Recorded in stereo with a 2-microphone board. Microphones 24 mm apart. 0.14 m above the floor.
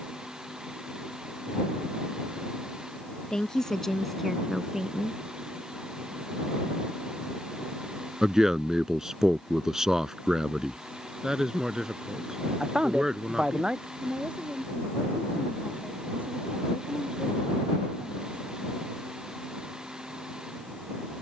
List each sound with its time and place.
3.3 s a woman speaking: 30° left (ahead or behind); by 5.2 s 25° right (ahead or behind)
8.2 s a man speaking: 25° right (ahead or behind)
11.2 s a woman speaking: 30° right (ahead or behind)
12.6 s a man speaking: 40° right (ahead or behind)
14.0 s a woman speaking: 75° right (ahead or behind)